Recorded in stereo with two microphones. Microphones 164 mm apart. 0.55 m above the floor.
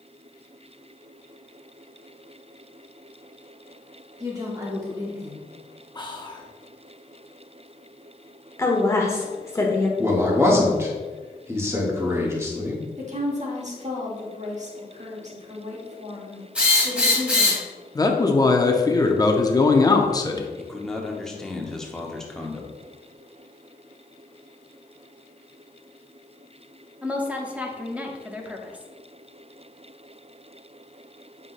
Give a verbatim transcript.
You don't undo anything. Alas, said the... Well, I wasn't, he said courageously. The Count's eyes followed the graceful curves of her white form. That was why I feared about his going out, said he. He could not understand his father's conduct. A most satisfactory night for their purpose.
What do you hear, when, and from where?
4.2 s a woman speaking: 20° right (ahead or behind), 0.8 m
6.0 s whispering: 25° left (ahead or behind), 0.8 m
8.6 s a woman speaking: 20° left (ahead or behind), 1.3 m
10.0 s a man speaking: 15° right (ahead or behind), 1.2 m
13.0 s a woman speaking: 45° right (ahead or behind), 1.4 m
16.6 s a drill: 5° right (ahead or behind), 2 m
17.9 s a man speaking: 25° left (ahead or behind), 0.6 m
20.6 s a man speaking: 5° left (ahead or behind), 0.9 m
27.0 s a woman speaking: 10° right (ahead or behind), 0.8 m